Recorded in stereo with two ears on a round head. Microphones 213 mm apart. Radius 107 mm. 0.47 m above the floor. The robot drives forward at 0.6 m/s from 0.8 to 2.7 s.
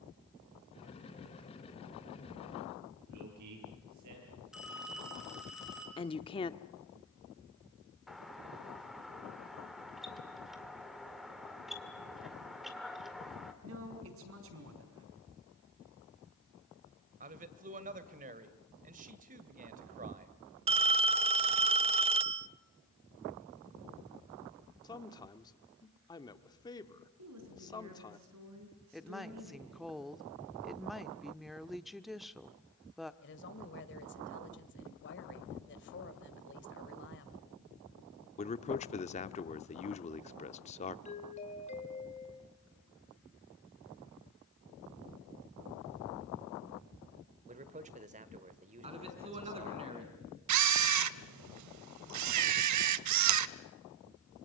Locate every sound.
3.1 s a man speaking: 85° right, 9 m
4.5 s a phone ringing: centre (ahead or behind), 5.5 m
6.0 s a woman speaking: 20° left (ahead or behind), 0.8 m
8.1 s a doorbell: centre (ahead or behind), 2.0 m
13.6 s a man speaking: 60° right (ahead or behind), 4.5 m
17.2 s a man speaking: 35° right (ahead or behind), 1.8 m
20.7 s a phone ringing: 25° right (ahead or behind), 0.5 m
24.8 s a man speaking: 15° left (ahead or behind), 1.1 m
27.2 s a woman speaking: 75° right (ahead or behind), 6.5 m
28.9 s a woman speaking: centre (ahead or behind), 0.8 m
33.2 s a woman speaking: 50° left (ahead or behind), 1.8 m
38.4 s a man speaking: 30° left (ahead or behind), 0.7 m
41.0 s a doorbell: 30° left (ahead or behind), 2.5 m
47.5 s a man speaking: 30° right (ahead or behind), 1.5 m
48.8 s a man speaking: 25° right (ahead or behind), 5 m
50.5 s a camera shutter: 80° right, 0.6 m